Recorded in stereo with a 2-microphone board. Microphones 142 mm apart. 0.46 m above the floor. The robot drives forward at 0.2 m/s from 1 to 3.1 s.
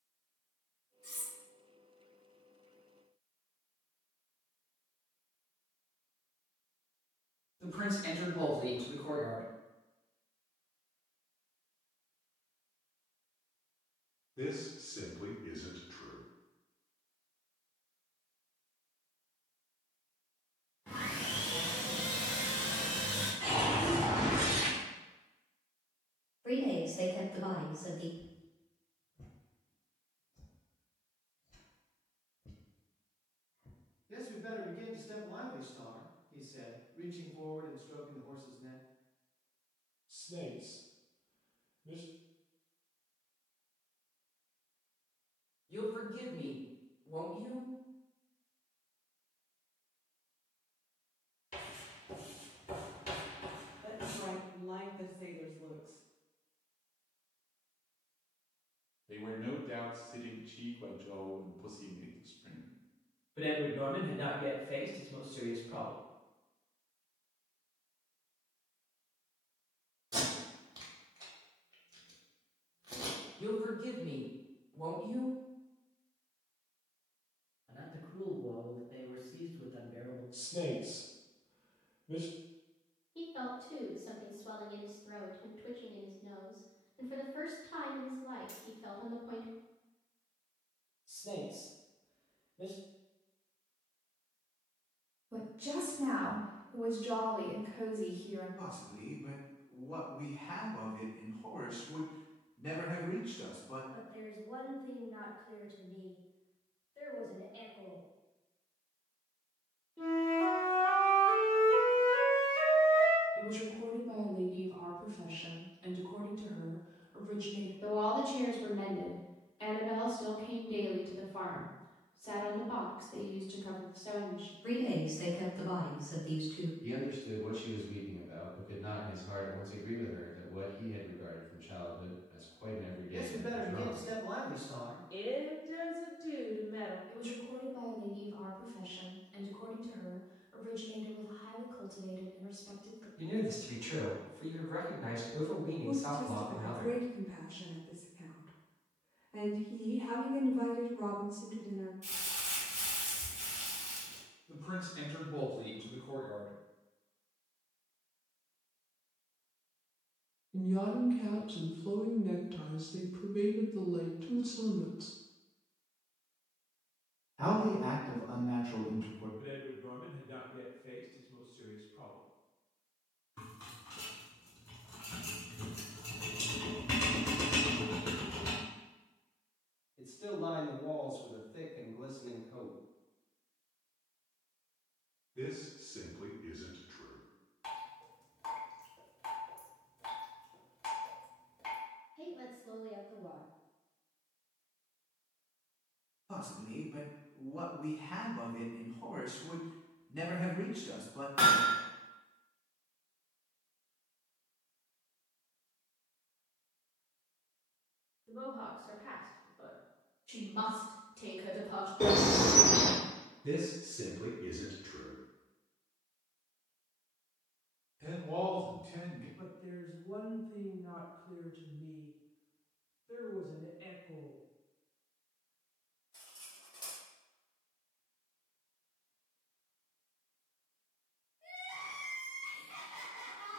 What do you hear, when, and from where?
1.0 s cutlery clinking: 70° left (ahead or behind), 1.3 m
7.6 s a man speaking: 45° left (ahead or behind), 1.9 m
14.4 s a man speaking: 30° left (ahead or behind), 0.8 m
20.9 s sawing: 15° left (ahead or behind), 0.8 m
23.4 s a whoosh: 55° left (ahead or behind), 1.9 m
26.4 s a woman speaking: 50° left (ahead or behind), 1.4 m
28.2 s a whoosh: 60° left (ahead or behind), 0.5 m
34.1 s a man speaking: 20° left (ahead or behind), 1.1 m
40.1 s a man speaking: 35° right (ahead or behind), 1.4 m
45.7 s a woman speaking: 40° left (ahead or behind), 1.3 m
51.5 s writing: 80° left, 1.2 m
53.8 s a woman speaking: 25° right (ahead or behind), 1.2 m
59.1 s a man speaking: 40° left (ahead or behind), 1.3 m
63.4 s a man speaking: 45° left (ahead or behind), 1.7 m
70.1 s tape being pulled: 30° right (ahead or behind), 0.6 m
73.4 s a woman speaking: 40° left (ahead or behind), 1.3 m
77.7 s a man speaking: 10° right (ahead or behind), 1.7 m
80.3 s a man speaking: 45° left (ahead or behind), 1.3 m
83.2 s a woman speaking: 40° left (ahead or behind), 1.3 m
88.5 s a dropped coin: 25° left (ahead or behind), 0.7 m
91.1 s a man speaking: 60° left (ahead or behind), 1.6 m
95.3 s a woman speaking: 15° right (ahead or behind), 0.8 m
98.6 s a man speaking: 5° left (ahead or behind), 0.7 m
103.9 s a woman speaking: 30° left (ahead or behind), 1.5 m
110.0 s a flute: 10° left (ahead or behind), 0.8 m
113.3 s a woman speaking: 25° right (ahead or behind), 1.3 m
117.8 s a woman speaking: 40° left (ahead or behind), 1.1 m
124.6 s a woman speaking: 15° left (ahead or behind), 1.6 m
126.8 s a man speaking: 60° left (ahead or behind), 1.7 m
133.1 s a man speaking: 10° left (ahead or behind), 1.8 m
135.1 s a woman speaking: 25° left (ahead or behind), 0.8 m
137.1 s a woman speaking: 5° right (ahead or behind), 1.5 m
143.2 s a man speaking: 50° left (ahead or behind), 2.0 m
145.8 s a woman speaking: 20° left (ahead or behind), 0.8 m
152.0 s crumpling: 55° right (ahead or behind), 0.8 m
154.5 s a man speaking: 25° left (ahead or behind), 0.8 m
160.5 s a woman speaking: centre (ahead or behind), 0.8 m
167.4 s a man speaking: 45° left (ahead or behind), 1.0 m
169.4 s a man speaking: 40° left (ahead or behind), 1.6 m
173.4 s a rattle: 25° left (ahead or behind), 1.0 m
180.0 s a man speaking: 60° left (ahead or behind), 1.7 m
185.3 s a man speaking: 5° left (ahead or behind), 1.1 m
187.6 s dripping: centre (ahead or behind), 0.9 m
192.2 s a woman speaking: 25° left (ahead or behind), 1.5 m
196.3 s a man speaking: centre (ahead or behind), 0.8 m
201.4 s hammering: 15° right (ahead or behind), 0.8 m
208.3 s a woman speaking: 10° left (ahead or behind), 1.1 m
210.3 s a woman speaking: 45° left (ahead or behind), 1.1 m
212.0 s a bird: 85° left, 1.1 m
213.4 s a man speaking: 35° right (ahead or behind), 1.3 m
218.0 s a man speaking: 15° right (ahead or behind), 0.8 m
219.4 s a woman speaking: 35° left (ahead or behind), 1.8 m
226.1 s cutlery clinking: 30° left (ahead or behind), 0.6 m
231.4 s crying: 65° left (ahead or behind), 1.5 m